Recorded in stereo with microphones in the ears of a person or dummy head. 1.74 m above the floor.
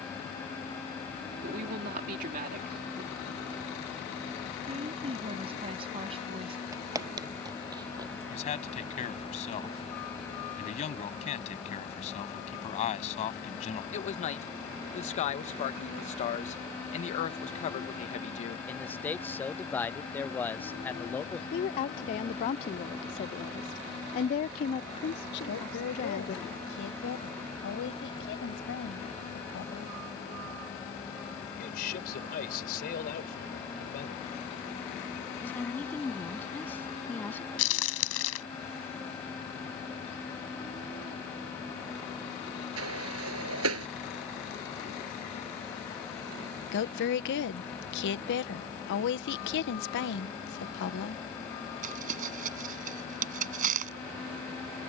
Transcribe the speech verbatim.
But we will not be dramatic. The evil was Christ's harsh voice. She's had to take care of herself. And a young girl can't take care of herself and keep her eyes soft and gentle. It was night. The sky was sparkling with stars, and the earth was covered with a heavy dew. In the state so divided, there was, at the local... We were out today on the Brompton Road, said the eldest, and there came up Prince Charles Strand with... Kid ready. Always be kidding's fine. Huge ships of ice sailed out from Fenwick. Is there anything wrong, Prince? He asked. Goat very good. Kid better. Always eat kid in Spain, said Pablo.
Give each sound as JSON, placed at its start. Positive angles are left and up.
{"t": 1.4, "sound": "a woman speaking", "side_deg": -50}
{"t": 4.7, "sound": "a woman speaking", "side_deg": -30}
{"t": 6.7, "sound": "footsteps", "side_deg": -25}
{"t": 8.3, "sound": "a man speaking", "side_deg": 40}
{"t": 13.9, "sound": "a man speaking", "side_deg": 35}
{"t": 18.7, "sound": "a man speaking", "side_deg": 5}
{"t": 21.5, "sound": "a woman speaking", "side_deg": 25}
{"t": 25.4, "sound": "a woman speaking", "side_deg": 80}
{"t": 31.6, "sound": "a man speaking", "side_deg": 55}
{"t": 35.4, "sound": "a woman speaking", "side_deg": 15}
{"t": 37.6, "sound": "a crack", "side_deg": 75}
{"t": 42.8, "sound": "a sliding door", "side_deg": -85}
{"t": 46.7, "sound": "a woman speaking", "side_deg": 70}
{"t": 51.8, "sound": "crumpling", "side_deg": -45}